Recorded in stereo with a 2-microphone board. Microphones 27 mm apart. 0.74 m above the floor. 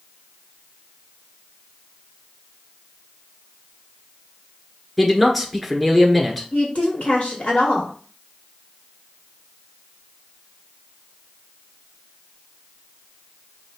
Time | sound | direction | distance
5.0 | a man speaking | 10° left (ahead or behind) | 1.8 m
6.5 | a woman speaking | 60° left (ahead or behind) | 1.4 m